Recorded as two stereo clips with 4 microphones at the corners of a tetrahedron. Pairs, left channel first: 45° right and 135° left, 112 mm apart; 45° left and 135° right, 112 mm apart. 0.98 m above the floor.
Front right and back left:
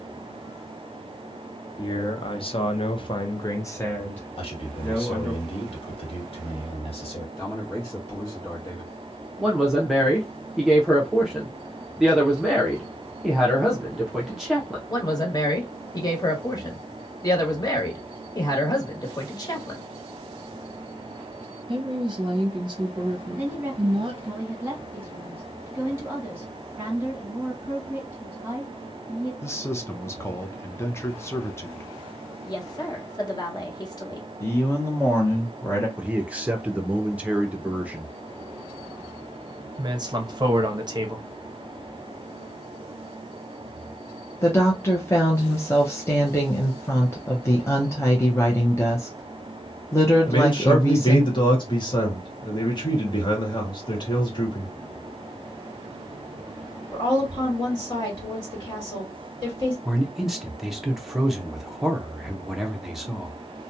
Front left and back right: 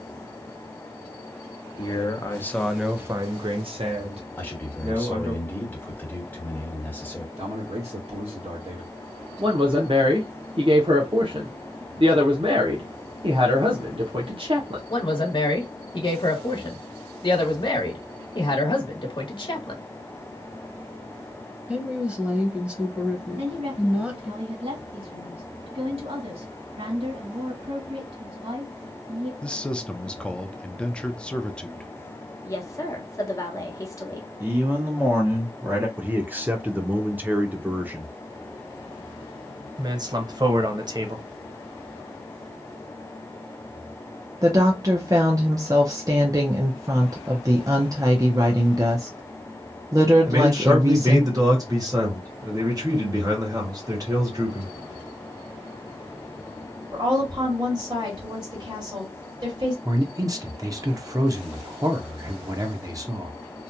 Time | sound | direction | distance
1.8 | a man speaking | straight ahead | 0.8 m
4.4 | a man speaking | 25° right | 1.2 m
7.4 | a man speaking | 105° right | 1.1 m
9.4 | a woman speaking | 140° right | 0.7 m
14.9 | a woman speaking | 5° left | 1.0 m
21.7 | a woman speaking | 150° left | 0.7 m
23.3 | a woman speaking | 155° right | 1.6 m
29.4 | a man speaking | 25° right | 0.5 m
32.4 | a woman speaking | 10° right | 1.2 m
34.4 | a man speaking | 85° right | 0.9 m
36.0 | a man speaking | 175° right | 0.6 m
39.8 | a man speaking | straight behind | 0.7 m
44.4 | a woman speaking | 95° right | 0.6 m
50.3 | a man speaking | 80° right | 1.3 m
56.9 | a woman speaking | 95° right | 1.6 m
59.9 | a man speaking | 140° right | 0.6 m